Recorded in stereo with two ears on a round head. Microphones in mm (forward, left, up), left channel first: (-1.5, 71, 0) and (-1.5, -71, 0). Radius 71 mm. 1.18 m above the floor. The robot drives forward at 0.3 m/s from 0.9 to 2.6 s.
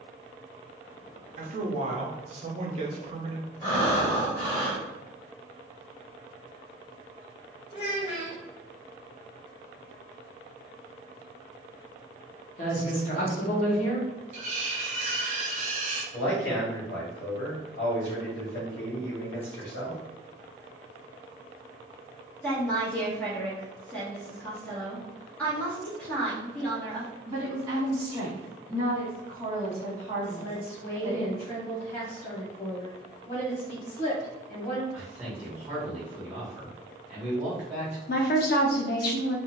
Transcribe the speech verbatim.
After a while, someone gets permanent. Does Mister Huxtable live here? Well, I can, replied Clover, always ready to defend Katie even against herself. Then, my dear Frederick, said Missus Costello, I must decline the honor of... But it was Adam's strength, not its correlative hardness that swayed and trembled half-started Clover. One of his feet slipped, and one... I thanked him heartily for the offer, and we walked back to... My first observation was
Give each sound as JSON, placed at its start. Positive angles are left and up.
{"t": 1.4, "sound": "a man speaking", "side_deg": -50, "distance_m": 0.8}
{"t": 3.6, "sound": "breathing", "side_deg": 25, "distance_m": 2.0}
{"t": 7.7, "sound": "a child speaking", "side_deg": 40, "distance_m": 1.4}
{"t": 12.6, "sound": "a woman speaking", "side_deg": 50, "distance_m": 1.2}
{"t": 14.3, "sound": "cutlery clinking", "side_deg": -50, "distance_m": 0.7}
{"t": 16.1, "sound": "a man speaking", "side_deg": 65, "distance_m": 1.2}
{"t": 22.4, "sound": "a woman speaking", "side_deg": 10, "distance_m": 1.3}
{"t": 27.3, "sound": "a woman speaking", "side_deg": -20, "distance_m": 1.6}
{"t": 30.2, "sound": "a woman speaking", "side_deg": 40, "distance_m": 0.8}
{"t": 34.9, "sound": "a man speaking", "side_deg": -10, "distance_m": 1.4}
{"t": 38.1, "sound": "a woman speaking", "side_deg": 65, "distance_m": 0.7}